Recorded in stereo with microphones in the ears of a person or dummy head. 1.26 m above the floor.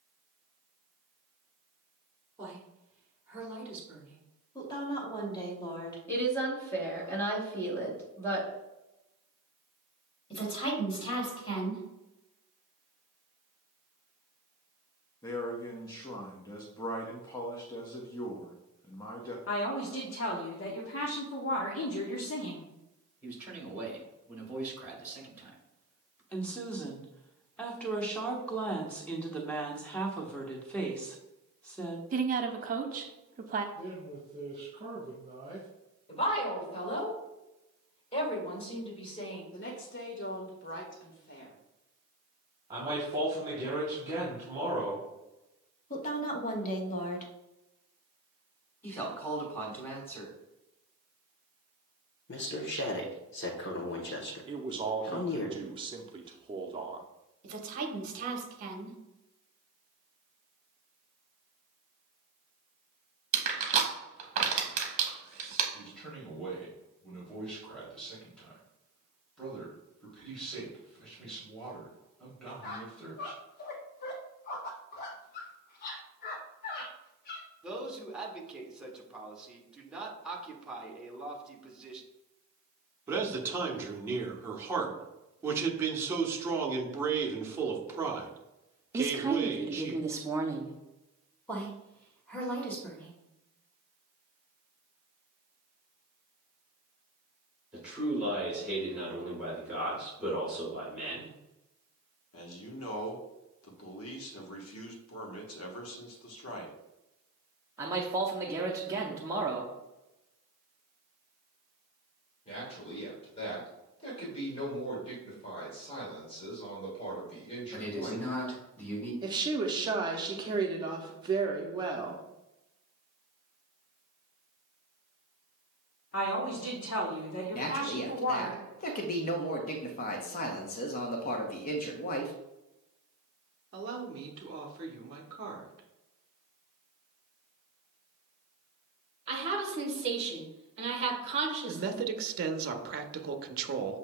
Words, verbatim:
Why, her light is burning. Wilt thou not one day, Lord? It is unfair, and I feel it, but... It's a Titan's task, Ken. They are again enshrined, as bright and polished as of yore, and my death... I always did tell you that your passion for water injured your singing. He was turning away when a voice cried the second time. And Susan, after a sharp glance into the man's half-averted face, said, "Getting out of a coach?" replied, "In with this carving knife." "Goodbye, old fellow." Everyone seemed to be saying, the next day dawned bright and fair. "I might fall from the garret again tomorrow." "Wilt thou not one day, Lord?" He felt called upon to answer. "Mister Shattuck," said Colonel Winchester. "It was all he could do simply to hold on." "It's a Titan's task, Ken." He was turning away when a voice cried the second time, "Brother, for pity's sake, fetch me some water. I'm dying of thirst." Those who advocate such a policy do not occupy a lofty position. But as the time drew near, her heart, which had been so strong and brave and full of pride, gave way. It's kind of you to give me this warning. Why, her light is burning. The true lie is hated not only by the gods, but also by men. As you know, the police have refused permits ever since the strike. I might fall from the garret again tomorrow. Naturally, after that, there could be no more dignified silences on the part of the injured. But it is not the unique... If she was shy, she carried it off very well. I always did tell you that your passion for water... That, there could be no more dignified silences on the part of the injured wife. Allow me to offer you my card. I have a sensation, and I have consciousness. The method extends our practical control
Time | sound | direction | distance
2.4 | a woman speaking | 5° right (ahead or behind) | 1.2 m
4.5 | a woman speaking | 20° left (ahead or behind) | 1.3 m
6.1 | a woman speaking | 10° left (ahead or behind) | 1.8 m
10.3 | a woman speaking | 30° left (ahead or behind) | 2.5 m
15.2 | a man speaking | 20° left (ahead or behind) | 0.6 m
19.5 | a woman speaking | 65° left (ahead or behind) | 0.8 m
23.2 | a man speaking | 10° right (ahead or behind) | 2 m
26.3 | a woman speaking | 5° left (ahead or behind) | 1.1 m
32.1 | a woman speaking | 35° right (ahead or behind) | 0.6 m
33.8 | a man speaking | 30° right (ahead or behind) | 1.8 m
36.1 | a woman speaking | 35° left (ahead or behind) | 2 m
39.5 | a woman speaking | 60° left (ahead or behind) | 1.3 m
42.7 | a man speaking | 15° right (ahead or behind) | 2 m
45.9 | a woman speaking | 45° left (ahead or behind) | 1.0 m
48.8 | a woman speaking | 10° left (ahead or behind) | 1.4 m
52.3 | a man speaking | 55° left (ahead or behind) | 1.0 m
54.5 | a man speaking | 25° right (ahead or behind) | 0.6 m
57.4 | a woman speaking | 45° right (ahead or behind) | 0.9 m
63.3 | crushing | 40° right (ahead or behind) | 1.1 m
65.7 | a man speaking | 5° left (ahead or behind) | 1.5 m
72.6 | a squeak | 55° left (ahead or behind) | 1.0 m
77.6 | a man speaking | 5° right (ahead or behind) | 0.8 m
83.1 | a man speaking | 15° right (ahead or behind) | 0.9 m
88.9 | a woman speaking | 15° right (ahead or behind) | 0.5 m
91.5 | a woman speaking | 10° left (ahead or behind) | 1.0 m
97.7 | a man speaking | 5° right (ahead or behind) | 2.5 m
102.3 | a man speaking | 80° left | 1.2 m
107.8 | a man speaking | 15° right (ahead or behind) | 0.5 m
112.5 | a man speaking | 35° left (ahead or behind) | 2.0 m
117.7 | a man speaking | 10° left (ahead or behind) | 2 m
119.2 | a woman speaking | 20° right (ahead or behind) | 0.6 m
126.1 | a woman speaking | 70° left (ahead or behind) | 1.5 m
127.5 | a man speaking | 45° left (ahead or behind) | 0.7 m
133.7 | a woman speaking | 25° right (ahead or behind) | 0.8 m
139.3 | a woman speaking | 35° right (ahead or behind) | 1.1 m
141.7 | a man speaking | 50° right (ahead or behind) | 0.7 m